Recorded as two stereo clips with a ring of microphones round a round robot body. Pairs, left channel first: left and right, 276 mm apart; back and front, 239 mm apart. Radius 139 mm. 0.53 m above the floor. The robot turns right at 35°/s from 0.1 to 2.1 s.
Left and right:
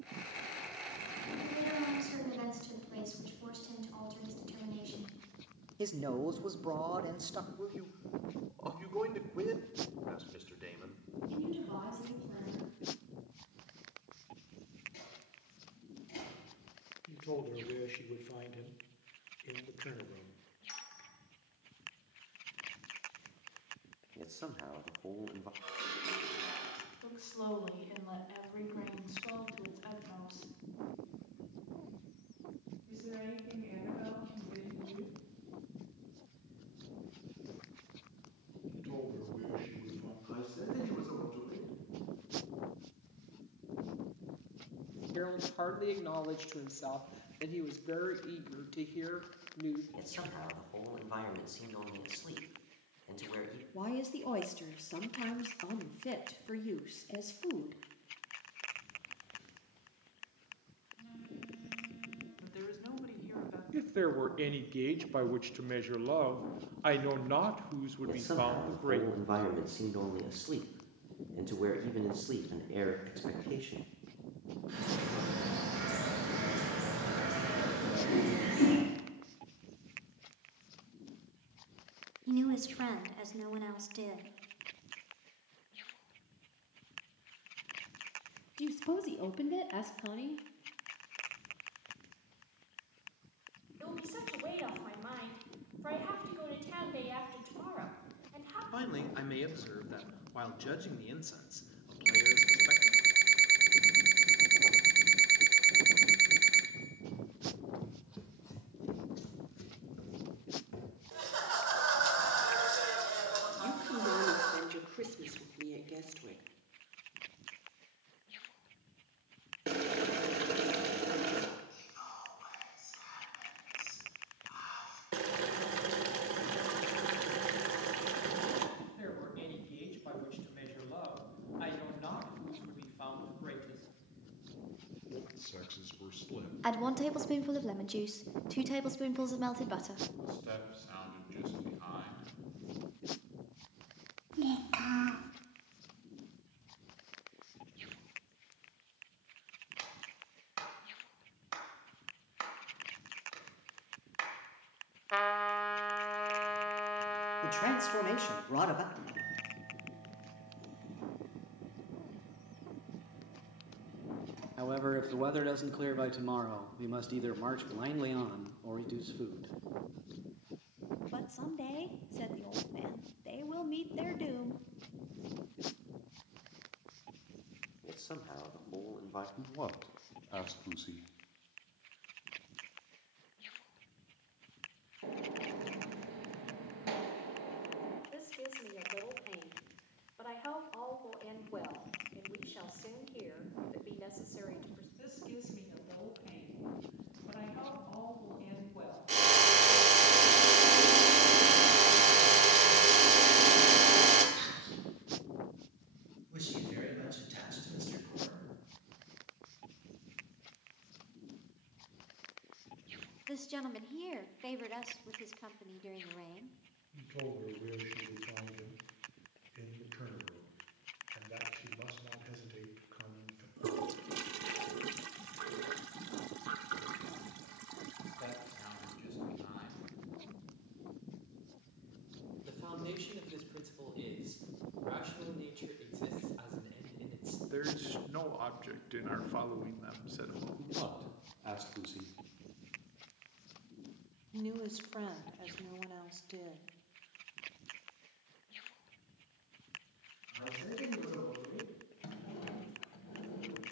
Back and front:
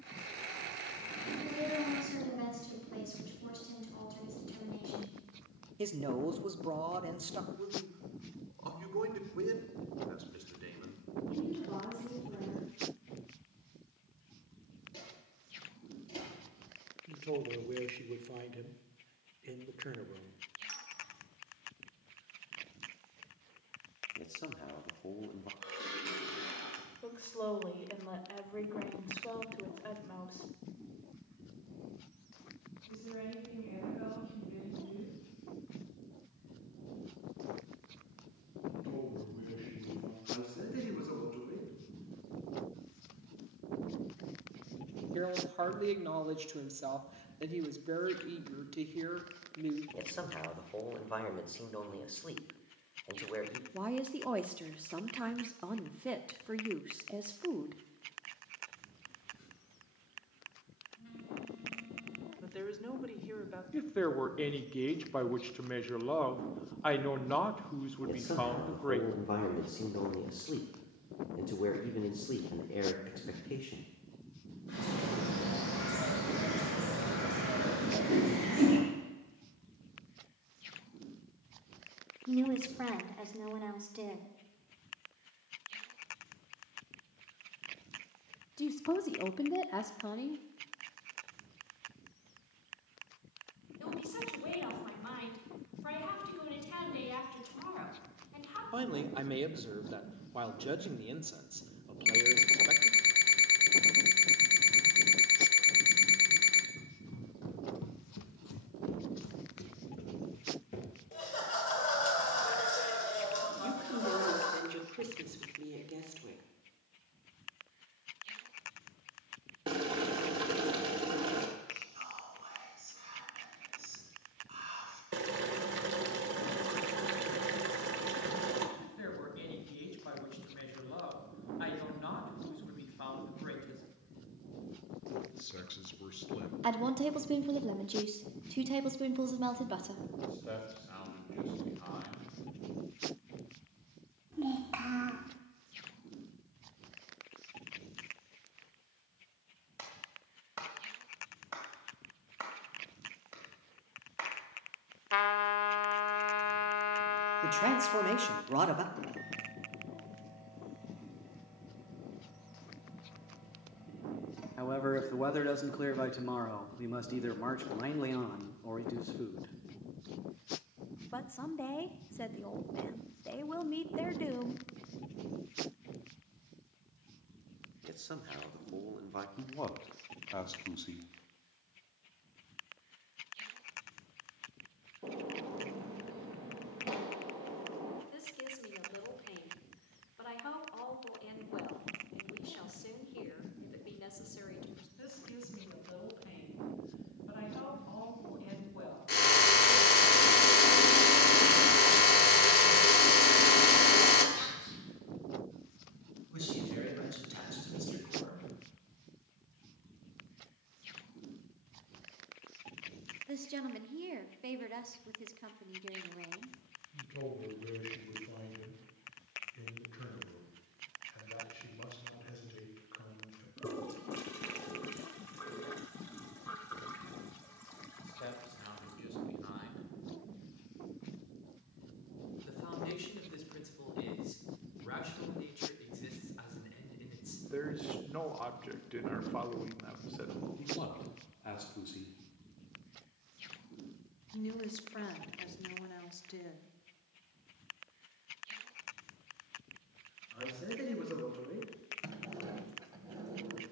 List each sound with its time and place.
1.4 s a woman speaking: 145° right, 5 m; by 5.2 s 120° right, 5 m
5.8 s a man speaking: 35° right, 0.7 m
7.6 s a man speaking: 5° right, 1.5 m
11.3 s a woman speaking: 85° right, 6.5 m
14.9 s a microwave: 110° left, 8.5 m
17.1 s a man speaking: 45° left, 1.2 m
20.7 s a clink: 135° left, 2.5 m
24.1 s a man speaking: 160° right, 0.8 m
25.6 s dishes clattering: 105° right, 4 m
27.0 s a woman speaking: 100° left, 2.5 m
32.9 s a woman speaking: 135° right, 4 m
38.7 s a man speaking: 105° right, 3 m
40.2 s a man speaking: 130° left, 5.5 m
45.1 s a woman speaking: 40° left, 1.1 m
49.9 s a man speaking: 95° left, 2.0 m
53.7 s a woman speaking: 75° left, 0.7 m
59.0 s a phone buzzing: 155° left, 3 m
62.4 s a woman speaking: 85° left, 1.5 m
63.7 s a woman speaking: 95° right, 0.7 m
68.0 s a man speaking: 130° right, 1.0 m
74.7 s a bird: 125° right, 7.5 m
77.8 s a whoosh: 115° left, 7 m
82.3 s a woman speaking: 80° right, 1.1 m
88.6 s a woman speaking: 120° left, 0.7 m
93.8 s a woman speaking: 170° right, 3 m
98.7 s a man speaking: 65° left, 1.0 m
102.1 s an alarm clock: 145° right, 0.5 m
106.8 s running footsteps: 130° right, 1.9 m; by 110.9 s 120° left, 3 m
111.1 s laughter: 120° right, 2.0 m
113.6 s a woman speaking: 40° right, 1.7 m
119.7 s boiling: 60° right, 1.6 m
121.7 s whispering: 70° left, 6 m
125.1 s boiling: 50° right, 1.1 m
128.8 s a woman speaking: 155° left, 3 m
135.1 s a man speaking: 150° left, 1.3 m
136.6 s a woman speaking: straight ahead, 0.6 m
140.2 s a man speaking: 95° right, 3 m
144.3 s a child speaking: 80° right, 0.7 m
149.8 s a clap: 80° right, 2 m
155.1 s a trumpet: straight behind, 0.6 m
157.4 s a man speaking: 45° left, 0.9 m
158.9 s a microwave: 85° right, 1.9 m
164.6 s a man speaking: 125° right, 0.9 m
171.1 s a woman speaking: 110° left, 0.6 m
177.8 s a man speaking: 20° left, 0.9 m
179.4 s a man speaking: 135° left, 0.7 m
185.0 s a gunshot: 75° right, 1.6 m
188.1 s a woman speaking: 170° left, 2.0 m
195.0 s a woman speaking: 155° left, 4.5 m
199.1 s a drill: 145° right, 1.2 m
204.3 s whispering: 140° right, 6 m
206.3 s a man speaking: 150° right, 5.5 m
213.3 s a woman speaking: straight ahead, 0.8 m
216.9 s a man speaking: 140° right, 3 m
223.6 s a toilet flushing: 100° right, 0.7 m
228.0 s a man speaking: 145° left, 2.5 m
232.4 s a man speaking: 160° right, 2.5 m
237.5 s a man speaking: 85° right, 0.9 m
240.6 s a man speaking: 145° right, 1.5 m
244.3 s a woman speaking: 155° right, 0.9 m
250.3 s a man speaking: 90° left, 7.5 m
252.0 s a sliding door: 75° left, 1.8 m